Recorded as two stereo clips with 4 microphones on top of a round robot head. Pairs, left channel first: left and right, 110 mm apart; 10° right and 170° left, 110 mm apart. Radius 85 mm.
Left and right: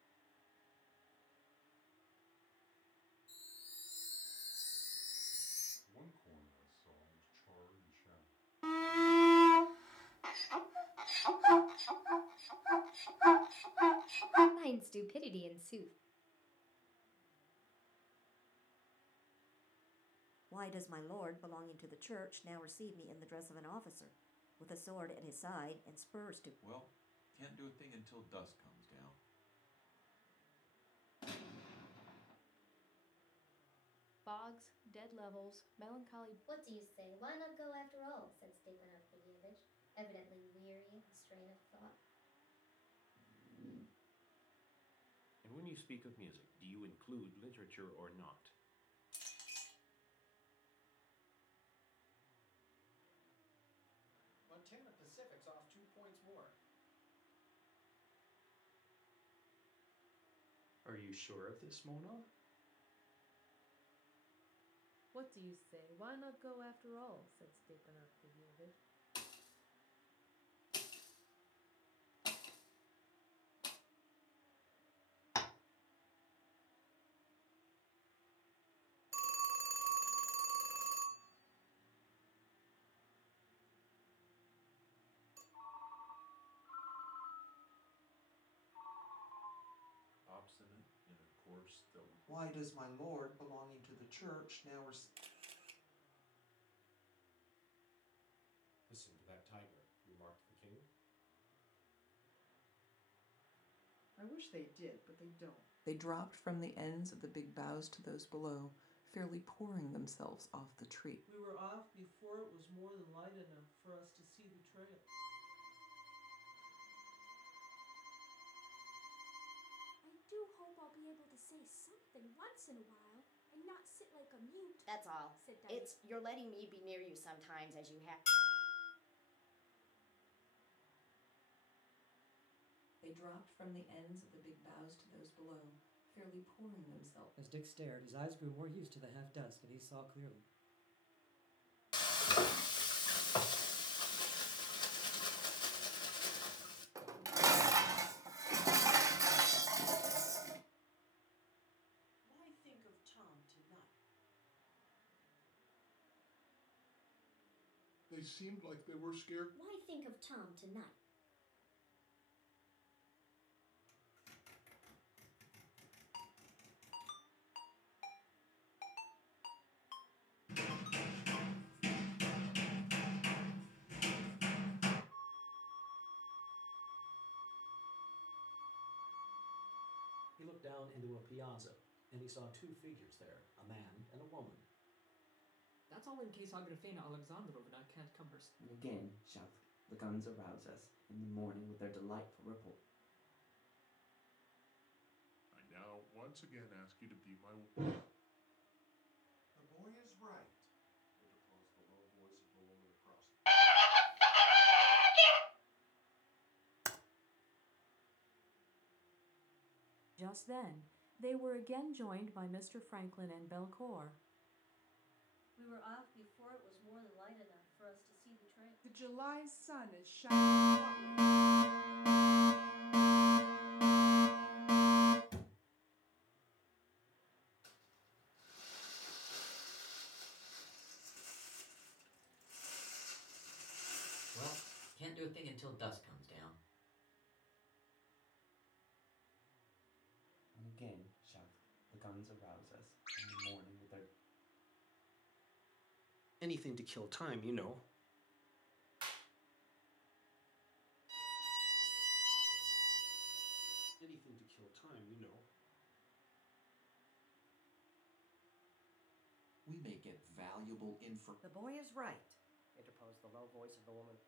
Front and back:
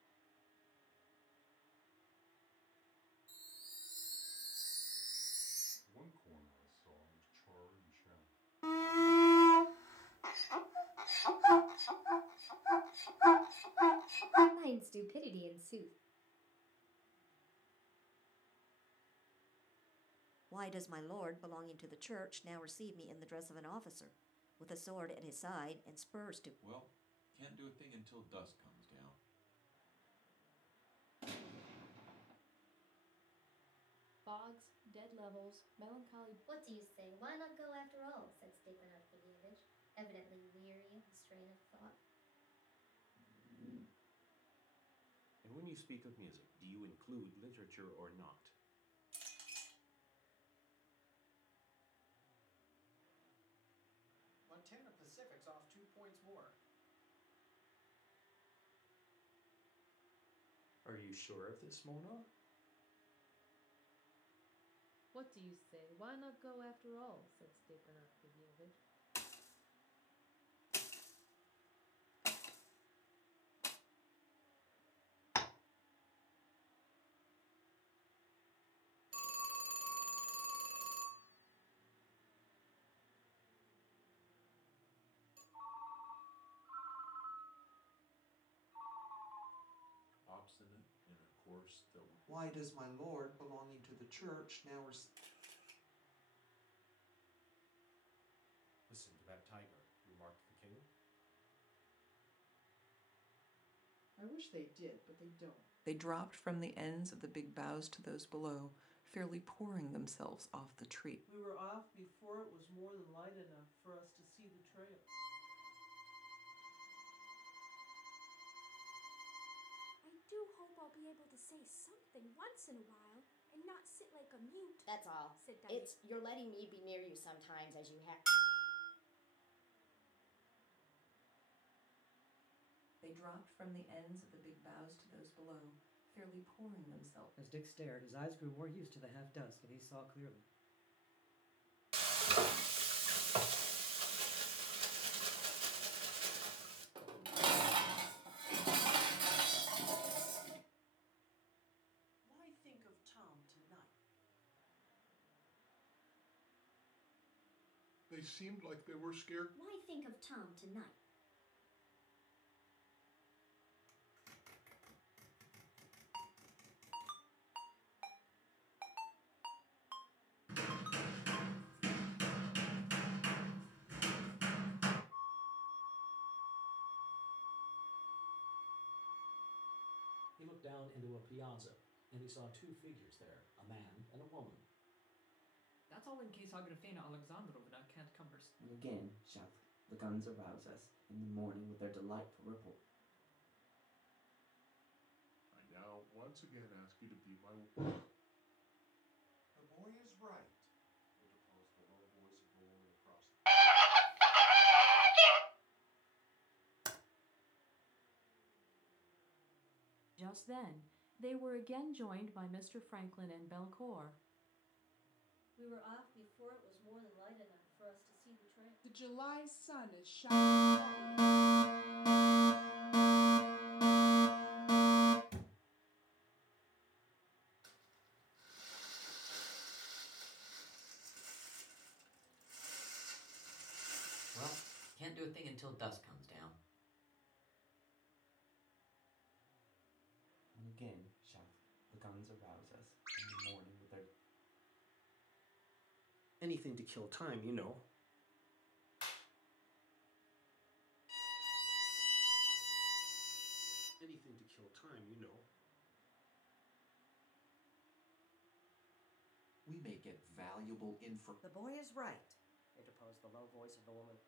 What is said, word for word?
One corn I saw was charred and shattered. Find stupidity in sooth. Why does my lord, belonging to the church, now receive me in the dress of an officer, with a sword at his side and spurs to... Well, can't do a thing until dusk comes down. Bogs, dead levels, melancholy... What do you say? Why not go after all? Said Stepan Arkadyevich, evidently weary of the strain of thought. And when you speak of music, do you include literature or not? Montana Pacific's off two points more. Are you sure of this, Mona? What do you say? Why not go after all? Said Stepan Arkadyevich. Obstinate and of course the... Why does my lord, belonging to the church, now res... Listen to that tiger, remarked the king. I wish they did, but they don't. They dropped from the ends of the big boughs to those below, fairly pouring themselves off the tree. We were off before it was more than light enough for us to see the trail. I do hope I'll be able to say something once in a while and not sit like a mute. That's all. Sit down. It's you're letting me be near you sometimes as you have. They dropped from the ends of the big boughs to those below, fairly pouring themselves. As Dick stared, his eyes grew more used to the half-dusk, and he saw clearly. Why think of Tom tonight? They seemed like they were scared. Why think of Tom tonight? He looked down into a piazza, and he saw two figures there, a man and a woman. That's all in case Agrafena Alexandrovna can't come herself. Again, shout, the guns arouse us in the morning with their delightful report. I now once again ask you to be my wife. The boy is right, interposed the low voice of the woman across the Just then, they were again joined by Mister Franklin and Belcour. We were off before it was more than light enough for us to see the trail. The July sun is shining. Well, can't do a thing until dusk comes down. And again, shout, the guns arouse us in the morning with their... Anything to kill time, you know. Anything to kill time, you know. We may get valuable info. The boy is right, interposed the low voice of the woman.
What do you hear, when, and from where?
3.3 s a chime: 115° left, 2 m
5.9 s a man speaking: 135° left, 2.5 m
8.6 s a shout: 10° left, 0.8 m
14.6 s a woman speaking: 170° left, 0.7 m
20.5 s a woman speaking: 75° left, 0.5 m
26.6 s a man speaking: 145° left, 1.2 m
31.2 s a gunshot: 140° left, 1.8 m
34.3 s a woman speaking: 175° left, 0.7 m
36.5 s a woman speaking: 140° left, 3 m
43.2 s a whoosh: 140° right, 0.5 m
45.4 s a man speaking: 150° left, 0.8 m
49.1 s a clink: 135° left, 1.9 m
54.5 s a man speaking: 115° left, 2.5 m
60.9 s a man speaking: 20° right, 1.1 m
65.1 s a woman speaking: 125° right, 0.6 m
69.2 s a pop: 50° left, 0.6 m
75.3 s tapping: 45° left, 0.8 m
79.1 s a phone ringing: 155° right, 0.9 m
85.5 s a ringtone: 125° left, 2.5 m
90.3 s a man speaking: 20° right, 1.3 m
92.3 s a woman speaking: 135° left, 3 m
95.2 s a camera shutter: 125° right, 0.7 m
98.9 s a man speaking: 105° left, 1.9 m
104.2 s a woman speaking: 155° left, 1.3 m
105.9 s a woman speaking: 90° left, 0.6 m
111.3 s a woman speaking: 85° right, 1.7 m
115.1 s a violin: 135° left, 2.0 m
120.0 s a woman speaking: 45° left, 0.9 m
124.9 s a woman speaking: 5° right, 0.8 m
128.3 s a bell: 85° left, 1.2 m
133.0 s a woman speaking: 105° left, 1.8 m
137.4 s a man speaking: 85° right, 0.7 m
141.9 s frying: 140° left, 0.7 m
146.9 s dishes clattering: 150° right, 0.6 m
152.2 s a woman speaking: 105° left, 2.5 m
158.1 s a man speaking: 95° left, 1.2 m
159.6 s a woman speaking: 95° right, 1.6 m
163.9 s a zipper: 110° left, 3 m
166.1 s a ringtone: 95° left, 0.7 m
170.5 s hammering: 100° left, 2 m
175.1 s a flute: 160° left, 1.1 m
180.4 s a man speaking: 145° right, 1.4 m
185.9 s a man speaking: 80° right, 1.4 m
188.6 s a man speaking: 150° left, 1.1 m
195.5 s a man speaking: 175° left, 1.1 m
197.8 s a thud: 75° right, 1.1 m
199.6 s a man speaking: 145° left, 2.5 m
203.5 s a scream: 100° left, 2 m
206.8 s typing on a keyboard: 150° right, 0.7 m
210.2 s a woman speaking: 130° right, 0.6 m
215.6 s a woman speaking: 170° left, 1.7 m
218.8 s a woman speaking: 25° right, 0.8 m
220.3 s a fire alarm: 20° right, 1.8 m
225.3 s a thud: 135° left, 3 m
227.6 s crumpling: 120° left, 2.5 m
234.3 s a man speaking: 115° left, 2.5 m
240.5 s a man speaking: 135° left, 3 m
243.1 s a ringtone: 110° left, 1.6 m
246.4 s a man speaking: 170° right, 0.6 m
249.0 s a clap: 45° right, 1.5 m
251.1 s a violin: 35° right, 1.7 m
254.0 s a man speaking: 95° left, 2.0 m
259.7 s a man speaking: 95° right, 1.1 m
261.4 s a man speaking: 30° right, 0.7 m